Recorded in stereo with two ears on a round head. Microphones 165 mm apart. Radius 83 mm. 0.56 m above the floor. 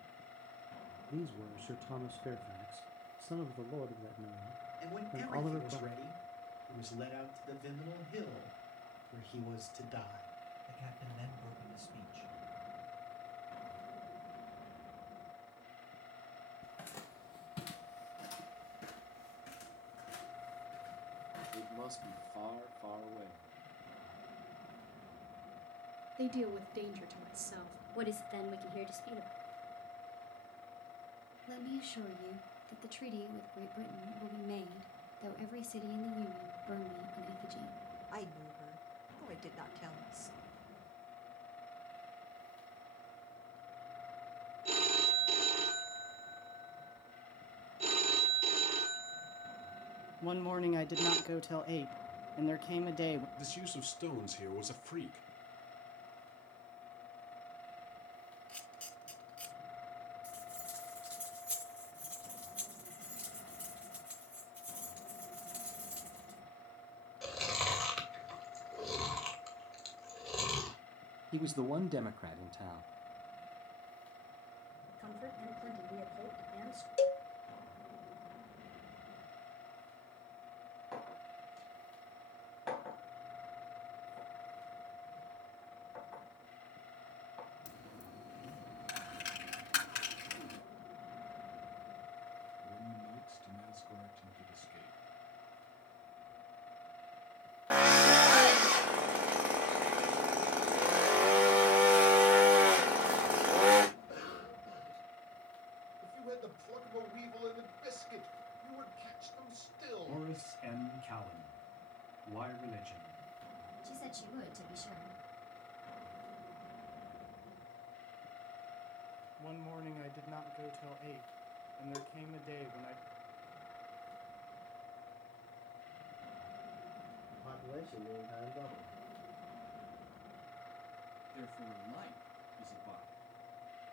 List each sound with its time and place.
1.1 s a man speaking: 10° right (ahead or behind), 0.8 m
4.8 s a man speaking: 70° left (ahead or behind), 4 m
10.7 s a man speaking: 10° right (ahead or behind), 7 m
16.6 s footsteps: 5° left (ahead or behind), 1.1 m; by 22.3 s 70° left (ahead or behind), 4 m
21.5 s a man speaking: 20° right (ahead or behind), 1.3 m
26.2 s a woman speaking: 55° right (ahead or behind), 1.1 m
27.9 s a woman speaking: 65° left (ahead or behind), 1.6 m
31.5 s a woman speaking: 50° left (ahead or behind), 1.7 m
38.1 s a woman speaking: centre (ahead or behind), 1.5 m
44.6 s a phone ringing: 35° right (ahead or behind), 1.1 m
50.2 s a man speaking: 20° left (ahead or behind), 0.6 m
53.4 s a man speaking: 45° left (ahead or behind), 1.5 m
58.5 s a camera shutter: 5° left (ahead or behind), 1.8 m
60.2 s keys jangling: 5° right (ahead or behind), 6.5 m
67.2 s chewing: centre (ahead or behind), 3 m
71.3 s a man speaking: 25° right (ahead or behind), 0.8 m
74.9 s a woman speaking: 15° right (ahead or behind), 2 m
77.0 s a cowbell: 30° left (ahead or behind), 0.9 m
80.9 s a clink: centre (ahead or behind), 3 m
87.7 s a dropped coin: 65° left (ahead or behind), 2.5 m
92.6 s a man speaking: 10° left (ahead or behind), 6.5 m
97.7 s a drill: 10° right (ahead or behind), 2.5 m
104.0 s a cough: 60° left (ahead or behind), 1.9 m
106.0 s a man speaking: 25° right (ahead or behind), 3 m
110.1 s a man speaking: 5° right (ahead or behind), 4 m
113.8 s a woman speaking: 20° left (ahead or behind), 6.5 m
119.4 s a man speaking: 10° left (ahead or behind), 1.3 m
122.0 s a bell: 30° left (ahead or behind), 0.9 m
127.3 s a man speaking: 10° left (ahead or behind), 1.8 m
131.3 s a man speaking: 15° left (ahead or behind), 7.5 m